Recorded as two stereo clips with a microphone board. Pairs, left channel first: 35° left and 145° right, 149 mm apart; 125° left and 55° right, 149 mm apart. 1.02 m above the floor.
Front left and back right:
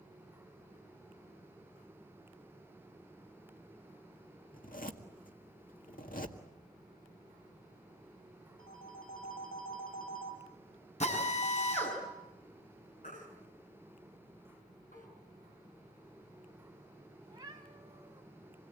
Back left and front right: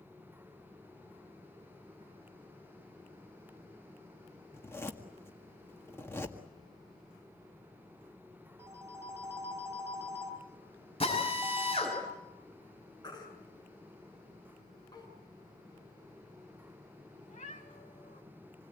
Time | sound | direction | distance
4.5 | a zipper | 50° left | 1.8 m
8.6 | a phone ringing | 15° left | 5.5 m
11.0 | a drill | 75° left | 6.5 m
13.0 | a baby crying | 60° left | 6.5 m
17.2 | a cat meowing | 150° left | 2.5 m